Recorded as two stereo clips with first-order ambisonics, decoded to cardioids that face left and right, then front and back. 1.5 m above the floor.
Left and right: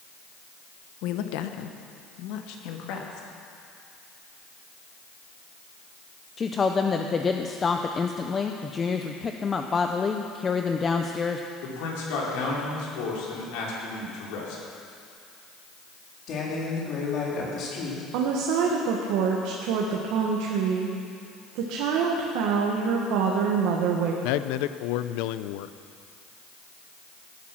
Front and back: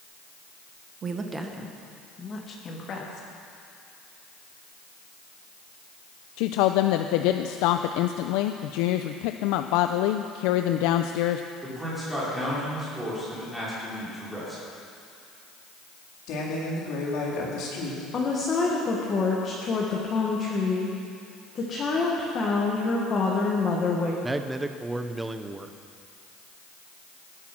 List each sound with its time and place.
1.0 s a woman speaking: 120° left, 1.0 m; by 3.3 s 55° left, 2.5 m
6.4 s a woman speaking: 15° left, 0.5 m
11.6 s a man speaking: 95° left, 4.5 m
16.3 s a woman speaking: 40° left, 4 m
18.1 s a woman speaking: 65° right, 1.5 m
24.2 s a man speaking: 100° left, 0.6 m